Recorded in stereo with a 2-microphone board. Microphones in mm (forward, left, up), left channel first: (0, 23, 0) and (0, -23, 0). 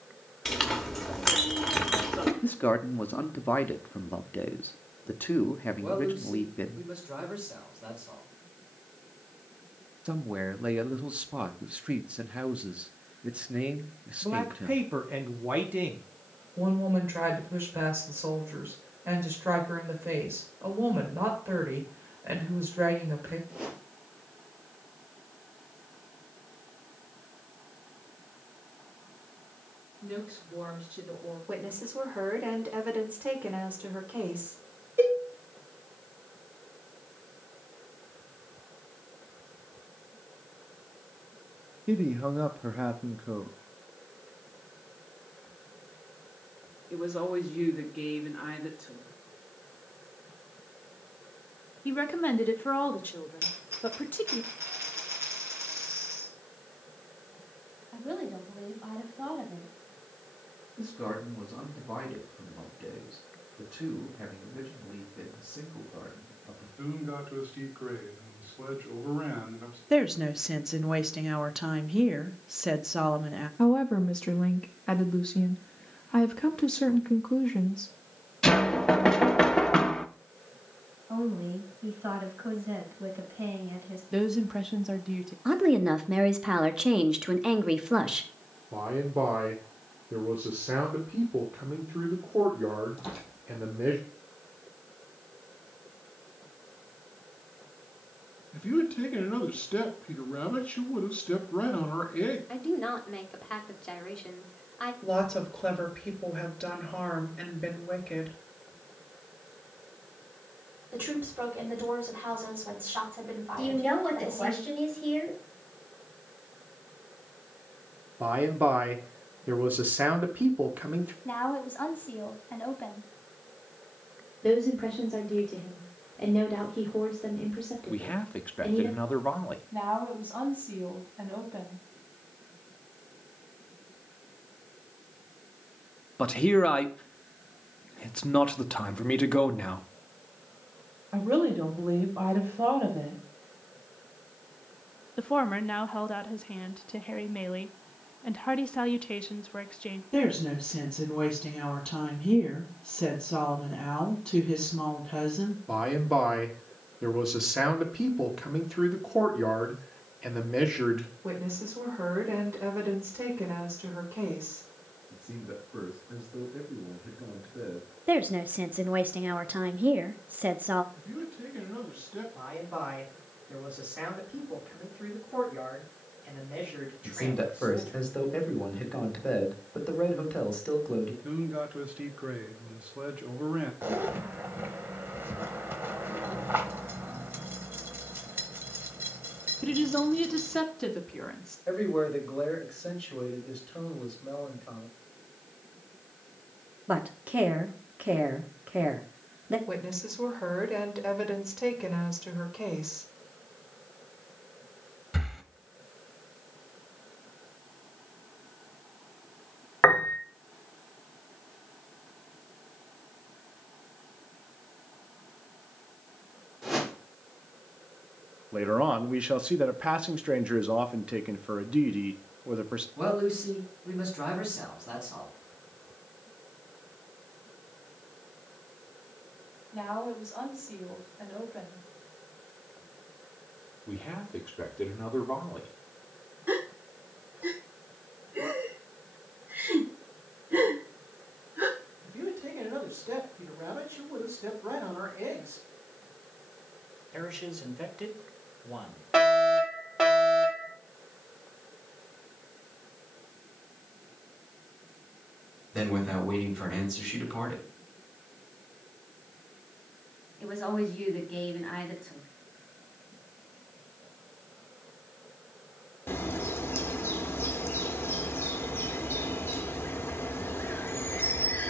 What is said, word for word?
This garden was undivided from Loveday's, the two having well, originally Lucy, been... We must drive ourselves, that's all. Somewhere lay a little spot of streets and houses. Its name escaped Black him. Paper and white ink. One woman tried to push past the soldiers and to strike her in the face. A woman, not thirty, and who was dragging a pick... Nooks warmed to the order. Witnesses were heard and evidence taken as to her case. Kitty hung up her hat and coat. It was always you that gave and I that took. He recommended it for all the children, but particularly... I really don't believe I'd have thought of it. This garden was undivided from Loveday's, the two having originally been a single garden. But the Bethune got to a steep grade, and the sledge overran. And There's no sense in wasting our time here, said Solomon. However, Mister Link, added Lucian, I have come to certain conclusions. Only he thought of Cosette with a pang at his... Those impressions are due to... Oddly enough, Mary's pallor changed to an angry flush. By and by, there was a sound of people coming through the courtyard, and the measure... If you had taken another step, Peter Rabbit, you would have stepped right on our egg. I do not make a pack of gyrations. I... Lots of clever people have done harm and been wicked. The troops broke in the doors of houses whence shots had been fired. Do you know what the question is here? By and by, there was a sound of people coming through. Now it was unsealed and open. Those impressions are due to him, and no doubt he hoards them imperceptibly. We half expected Anita? Another Raleigh. Now it was unsealed and open. But here I... It's not the time for me to go now. I really don't believe I'd have thought of it. The former now held out his hand to Harry Maylie, and hearty salutations were exchanged. There's no sense in wasting our time here, said Solomon Owl to his small cousin. By and by, there was a sound of people coming through the courtyard, and the measured... Witnesses were heard and evidence taken as to her case. It seemed at first as though everyone had gone to bed. There's no sense in wasting our time here, said Sol. If you had taken another step... By and by, there was a sound of people coming through the courtyard, and a measured... It seemed at first as though everyone had gone to bed, but the Red Hotel still glowed. Soon got to a steep grade, and the sledge overran. But it is only a deceptive appearance. Everywhere the glare accentuated this toneless melancholy. But care, care, care. Let Witnesses were heard and evidence taken as to her case. Later on, we shall see that a passing stranger is often taken for a deity, or the person... Well, Lucy, we must drive ourselves, that's all. Now it was unsealed and open. We half expected another volley. If you had taken another step, Peter Rabbit, you would have stepped right on our eggs. Parishes infected, one. Then, without waiting for an answer, she departed. It was always you that gave and I that took.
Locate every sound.
0.5 s a clink: 5° left (ahead or behind), 1.0 m
2.4 s a man speaking: 40° left (ahead or behind), 0.7 m
5.8 s a man speaking: 20° right (ahead or behind), 2.5 m
10.1 s a man speaking: 25° right (ahead or behind), 0.6 m
14.2 s a man speaking: 40° right (ahead or behind), 0.8 m
16.6 s a woman speaking: 60° right (ahead or behind), 3 m
23.5 s a whoosh: 20° right (ahead or behind), 4.5 m
30.0 s a woman speaking: 30° right (ahead or behind), 5 m
31.5 s a woman speaking: 40° right (ahead or behind), 1.9 m
35.0 s a cowbell: 65° right (ahead or behind), 3.5 m
41.9 s a man speaking: 20° right (ahead or behind), 0.6 m
46.9 s a woman speaking: 15° right (ahead or behind), 1.4 m
51.9 s a woman speaking: 40° left (ahead or behind), 0.9 m
53.4 s a dropped coin: 75° right (ahead or behind), 2.5 m
57.9 s a woman speaking: 20° right (ahead or behind), 3 m
60.8 s a man speaking: 15° right (ahead or behind), 5 m
66.8 s a man speaking: 35° right (ahead or behind), 3 m
69.9 s a woman speaking: 10° right (ahead or behind), 0.7 m
73.6 s a woman speaking: 15° left (ahead or behind), 0.6 m
78.4 s knocking: 10° left (ahead or behind), 0.5 m
81.1 s a woman speaking: 60° right (ahead or behind), 3.5 m
84.1 s a woman speaking: 10° right (ahead or behind), 0.7 m
85.5 s a woman speaking: 15° right (ahead or behind), 0.8 m
88.7 s a man speaking: 45° right (ahead or behind), 1.4 m
93.0 s tearing paper: 5° right (ahead or behind), 4.5 m
98.5 s a man speaking: 30° left (ahead or behind), 1.6 m
102.5 s a woman speaking: 15° left (ahead or behind), 1.4 m
105.0 s a woman speaking: 10° left (ahead or behind), 2.5 m
110.9 s a woman speaking: 45° right (ahead or behind), 4 m
113.6 s a woman speaking: 5° left (ahead or behind), 4.5 m
118.2 s a man speaking: 40° right (ahead or behind), 1.2 m
121.2 s a woman speaking: 40° left (ahead or behind), 1.2 m
124.4 s a woman speaking: 10° left (ahead or behind), 1.6 m
127.9 s a man speaking: 30° left (ahead or behind), 0.7 m
129.7 s a woman speaking: 45° right (ahead or behind), 3 m
136.2 s a man speaking: 20° left (ahead or behind), 0.7 m
141.1 s a woman speaking: 60° right (ahead or behind), 2.5 m
145.2 s a woman speaking: 20° left (ahead or behind), 0.5 m
150.1 s a woman speaking: 15° left (ahead or behind), 5 m
155.7 s a man speaking: 10° right (ahead or behind), 1.4 m
161.2 s a woman speaking: 65° right (ahead or behind), 2.5 m
165.1 s a man speaking: 25° right (ahead or behind), 5 m
168.1 s a woman speaking: 40° right (ahead or behind), 0.7 m
170.9 s a man speaking: 20° right (ahead or behind), 5.5 m
172.3 s a man speaking: 25° right (ahead or behind), 5.5 m
177.0 s a man speaking: 20° left (ahead or behind), 2 m
181.2 s a man speaking: 30° right (ahead or behind), 1.3 m
183.8 s a zipper: 50° right (ahead or behind), 0.8 m
189.6 s a woman speaking: 10° left (ahead or behind), 1.2 m
191.7 s a man speaking: 5° left (ahead or behind), 3 m
196.9 s a woman speaking: 40° right (ahead or behind), 1.1 m
199.7 s a woman speaking: 10° right (ahead or behind), 1.9 m
205.1 s breathing: 5° right (ahead or behind), 0.6 m
209.8 s a piano: 45° left (ahead or behind), 0.7 m
216.6 s a whoosh: 5° right (ahead or behind), 1.6 m
218.5 s a man speaking: 25° right (ahead or behind), 0.6 m
223.0 s a man speaking: 15° right (ahead or behind), 5 m
229.7 s a woman speaking: 10° right (ahead or behind), 4 m
233.9 s a man speaking: 5° left (ahead or behind), 1.3 m
236.5 s a gasp: 45° right (ahead or behind), 0.9 m
242.0 s a man speaking: 80° right, 3.5 m
247.1 s a man speaking: 10° right (ahead or behind), 2 m
249.1 s a fire alarm: 10° right (ahead or behind), 3 m
255.7 s a man speaking: 10° right (ahead or behind), 5.5 m
260.4 s a woman speaking: 10° left (ahead or behind), 4 m
266.1 s a bird: 55° left (ahead or behind), 0.6 m